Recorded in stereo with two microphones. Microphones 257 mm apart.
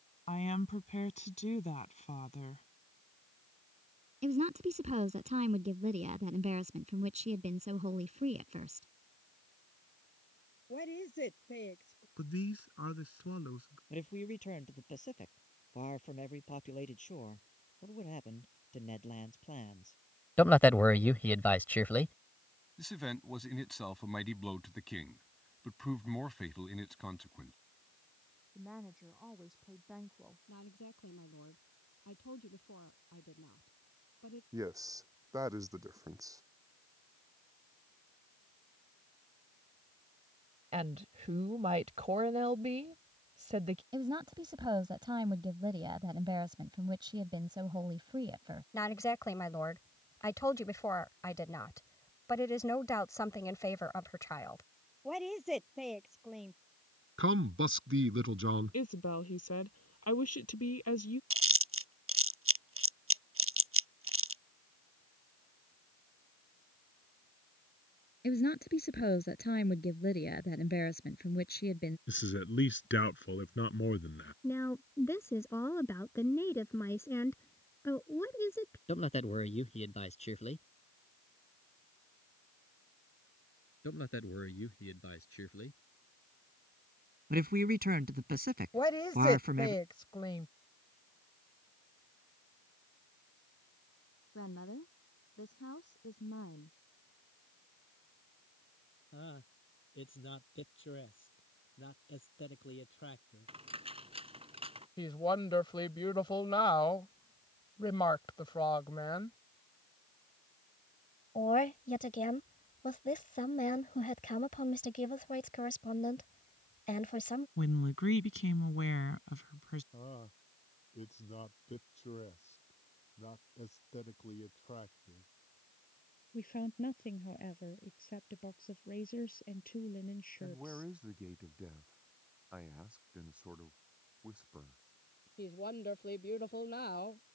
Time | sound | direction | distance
0.3 | a woman speaking | 30° left (ahead or behind) | ?
4.2 | a woman speaking | 25° right (ahead or behind) | ?
10.7 | a woman speaking | 45° left (ahead or behind) | ?
12.2 | a man speaking | 65° left (ahead or behind) | ?
13.9 | a man speaking | 30° left (ahead or behind) | ?
20.4 | a man speaking | 5° left (ahead or behind) | ?
22.8 | a man speaking | centre (ahead or behind) | ?
28.6 | a woman speaking | centre (ahead or behind) | ?
30.5 | a woman speaking | 80° left | ?
34.5 | a man speaking | 15° right (ahead or behind) | ?
40.7 | a woman speaking | 25° right (ahead or behind) | ?
43.9 | a woman speaking | 20° right (ahead or behind) | ?
48.7 | a woman speaking | 10° left (ahead or behind) | ?
55.0 | a woman speaking | centre (ahead or behind) | ?
57.2 | a man speaking | 55° right (ahead or behind) | ?
58.7 | a woman speaking | 70° left (ahead or behind) | ?
61.3 | chewing | 60° right (ahead or behind) | ?
68.2 | a woman speaking | 40° left (ahead or behind) | ?
72.1 | a man speaking | 50° left (ahead or behind) | ?
74.4 | a woman speaking | 10° left (ahead or behind) | ?
78.9 | a man speaking | 25° left (ahead or behind) | ?
83.8 | a man speaking | 60° left (ahead or behind) | ?
87.3 | a man speaking | 35° right (ahead or behind) | ?
88.7 | a woman speaking | 15° left (ahead or behind) | ?
94.3 | a woman speaking | 70° left (ahead or behind) | ?
99.1 | a man speaking | 50° left (ahead or behind) | ?
103.5 | a dropped coin | 20° right (ahead or behind) | ?
105.0 | a woman speaking | 20° left (ahead or behind) | ?
111.3 | a woman speaking | 30° left (ahead or behind) | ?
117.6 | a woman speaking | 55° left (ahead or behind) | ?
119.9 | a man speaking | 25° left (ahead or behind) | ?
126.3 | a woman speaking | 35° left (ahead or behind) | ?
130.4 | a man speaking | 5° right (ahead or behind) | ?
135.4 | a woman speaking | 40° left (ahead or behind) | ?